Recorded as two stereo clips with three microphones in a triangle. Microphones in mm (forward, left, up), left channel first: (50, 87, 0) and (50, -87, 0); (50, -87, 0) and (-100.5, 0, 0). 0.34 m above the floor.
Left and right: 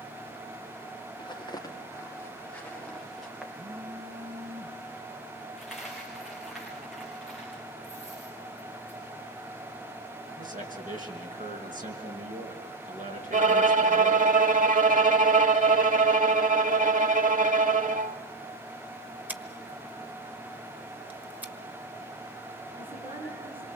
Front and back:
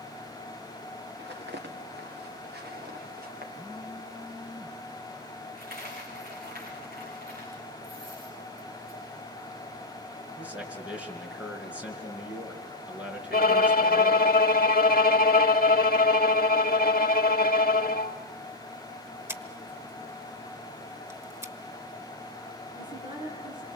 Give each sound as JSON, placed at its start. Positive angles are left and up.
{"t": 1.2, "sound": "footsteps", "azimuth_deg": 150, "distance_m": 3.5}
{"t": 3.5, "sound": "a phone buzzing", "azimuth_deg": -125, "distance_m": 1.1}
{"t": 5.6, "sound": "a dropped coin", "azimuth_deg": -175, "distance_m": 7.5}
{"t": 10.4, "sound": "a man speaking", "azimuth_deg": -130, "distance_m": 4.5}
{"t": 13.3, "sound": "a violin", "azimuth_deg": -55, "distance_m": 0.8}
{"t": 19.3, "sound": "scissors", "azimuth_deg": -155, "distance_m": 1.2}
{"t": 22.8, "sound": "a woman speaking", "azimuth_deg": -145, "distance_m": 3.5}